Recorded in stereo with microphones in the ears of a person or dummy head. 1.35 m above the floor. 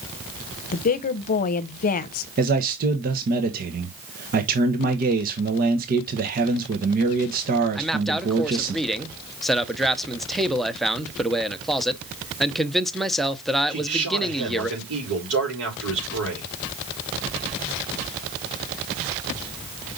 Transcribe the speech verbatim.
The bigger boy advanced. As I stood thus meditating, I turned my gaze from the landscape to the heavens where the myriad stars... I mapped out a course of reading, set up a draftsman's table I found, put away in a closet, and convinced myself that I was he beginning a year... like an eagle darting after his prey.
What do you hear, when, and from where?
0.7 s a woman speaking: 40° left (ahead or behind), 0.6 m
2.4 s a man speaking: 50° right (ahead or behind), 1.1 m
7.8 s a man speaking: centre (ahead or behind), 0.8 m
13.7 s a man speaking: 80° right, 5 m